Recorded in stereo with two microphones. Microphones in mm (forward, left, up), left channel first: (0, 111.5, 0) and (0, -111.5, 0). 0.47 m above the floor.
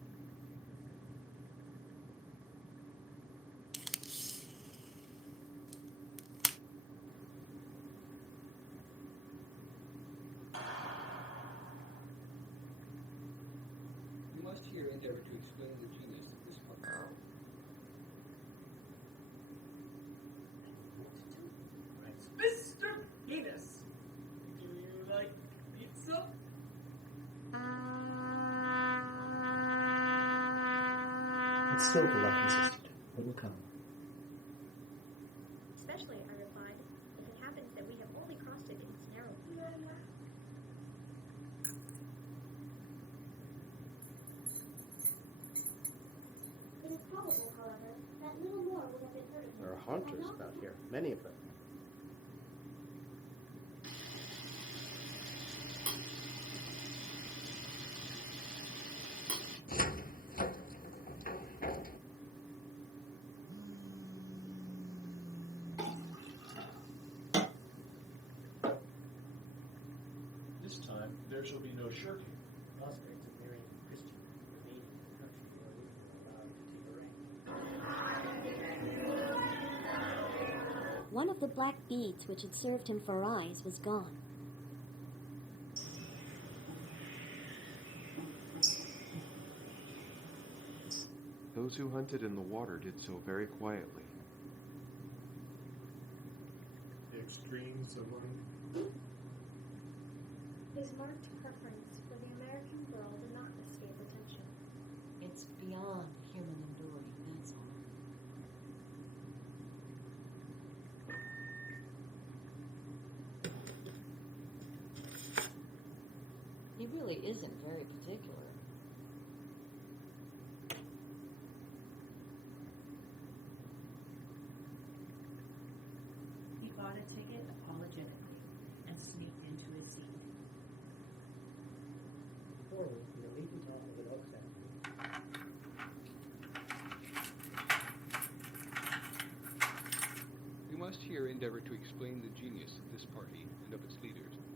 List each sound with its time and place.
3.7 s tape being pulled: centre (ahead or behind), 0.6 m
10.5 s a clap: 65° right (ahead or behind), 9.5 m
14.3 s a man speaking: 30° right (ahead or behind), 7 m
16.8 s a clink: 20° right (ahead or behind), 1.6 m
20.6 s a man speaking: 70° right (ahead or behind), 8.5 m
22.4 s a shout: 70° right (ahead or behind), 7 m
27.5 s a trumpet: 70° left (ahead or behind), 1.1 m
31.7 s a man speaking: 25° left (ahead or behind), 2.5 m
35.8 s a woman speaking: 55° right (ahead or behind), 1.5 m
39.4 s a child speaking: 30° right (ahead or behind), 8.5 m
41.6 s keys jangling: 10° right (ahead or behind), 0.7 m
44.0 s a bell: 55° right (ahead or behind), 1.2 m
46.8 s a woman speaking: 45° right (ahead or behind), 6.5 m
49.6 s a man speaking: centre (ahead or behind), 1.2 m
53.8 s a camera shutter: 60° right (ahead or behind), 5 m
59.7 s a cupboard door: 40° left (ahead or behind), 0.6 m
63.5 s a phone buzzing: 15° right (ahead or behind), 1.3 m
65.8 s a clink: 15° right (ahead or behind), 4 m
70.6 s a man speaking: 65° right (ahead or behind), 9.5 m
72.8 s a man speaking: 60° right (ahead or behind), 7 m
77.5 s singing: 70° right (ahead or behind), 7.5 m
81.1 s a woman speaking: 20° left (ahead or behind), 0.7 m
85.8 s a bird: 60° right (ahead or behind), 4 m
91.5 s a man speaking: 5° right (ahead or behind), 0.7 m
97.1 s a man speaking: 40° right (ahead or behind), 6 m
98.7 s a whoosh: 70° right (ahead or behind), 9 m
100.8 s a woman speaking: 30° left (ahead or behind), 2 m
105.2 s a woman speaking: 25° right (ahead or behind), 2 m
111.1 s a microwave: 10° left (ahead or behind), 0.9 m
113.4 s a drawer: 60° right (ahead or behind), 1.0 m
116.8 s a woman speaking: 25° left (ahead or behind), 1.4 m
120.7 s a clap: 25° right (ahead or behind), 3.5 m
126.6 s a woman speaking: 50° right (ahead or behind), 7 m
132.6 s a man speaking: 45° left (ahead or behind), 1.4 m
134.8 s keys jangling: centre (ahead or behind), 0.8 m
140.7 s a man speaking: 5° left (ahead or behind), 0.8 m